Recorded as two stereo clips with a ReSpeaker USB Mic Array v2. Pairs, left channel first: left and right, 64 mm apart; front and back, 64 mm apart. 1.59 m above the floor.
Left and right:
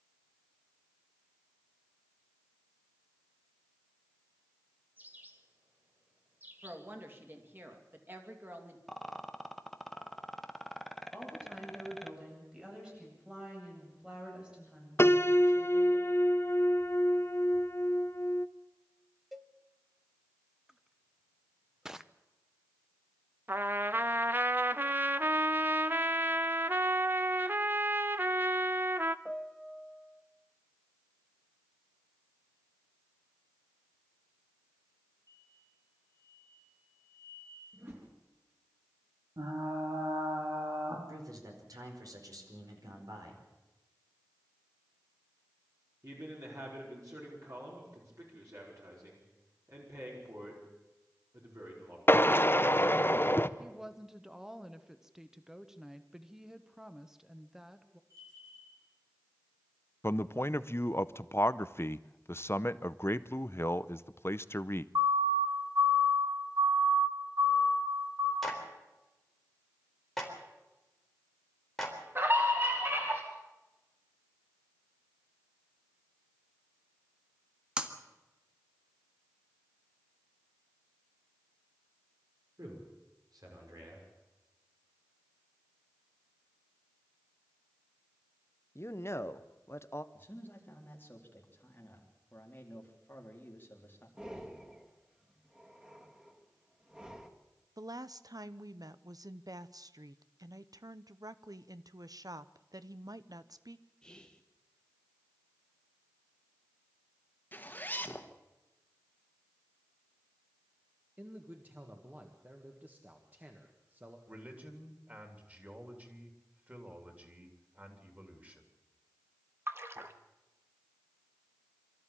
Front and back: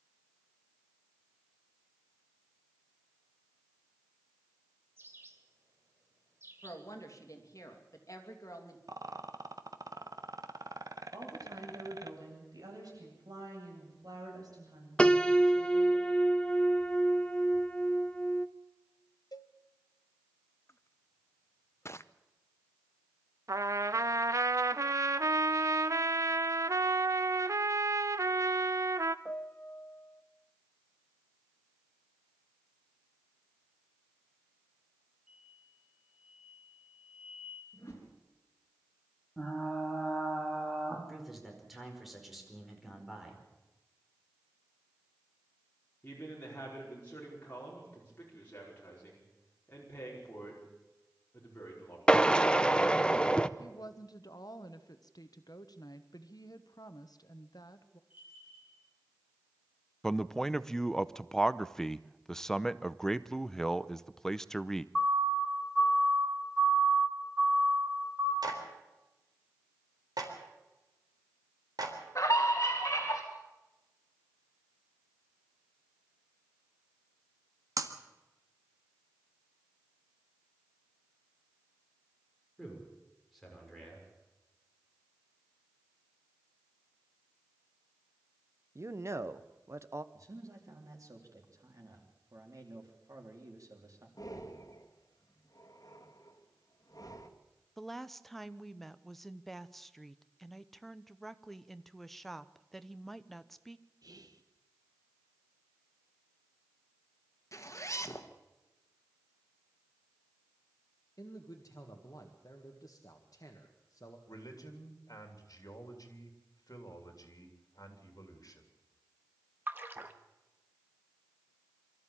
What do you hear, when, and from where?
5.0 s a bird: 140° right, 1.9 m
6.6 s a woman speaking: 35° right, 3 m
8.9 s a rattle: 175° left, 1.1 m
11.1 s a woman speaking: 165° right, 8 m
15.0 s a piano: 65° left, 0.9 m
19.3 s a cowbell: straight ahead, 1.0 m
20.7 s crushing: 15° right, 0.6 m
23.5 s a trumpet: 145° right, 0.6 m
29.2 s a piano: 10° left, 0.9 m
35.3 s an explosion: 110° right, 5.5 m
37.7 s a whoosh: 50° right, 4 m
39.4 s frying: 85° right, 3.5 m
41.1 s a man speaking: 95° right, 5 m
46.0 s a man speaking: 65° right, 5 m
52.1 s a drill: 65° left, 0.6 m
53.6 s a woman speaking: 10° right, 1.2 m
58.1 s a bell: 115° right, 9.5 m
60.0 s a man speaking: 75° left, 0.6 m
65.0 s a siren: 90° right, 2.5 m; by 68.3 s 125° right, 3 m
68.4 s a clap: straight behind, 4 m
72.2 s a scream: 40° right, 2 m
77.8 s breaking glass: 165° right, 1.7 m
82.6 s a man speaking: 90° right, 6 m
88.8 s a man speaking: 135° left, 1.0 m
90.1 s a man speaking: 145° left, 3.5 m
94.2 s breathing: 15° right, 2 m
97.8 s a woman speaking: 90° right, 0.8 m
104.0 s whispering: 165° left, 1.6 m
107.5 s a zipper: 30° left, 1.4 m
111.2 s a man speaking: 30° right, 1.7 m
114.3 s a man speaking: 30° right, 3.5 m
119.7 s a splash: 130° right, 1.3 m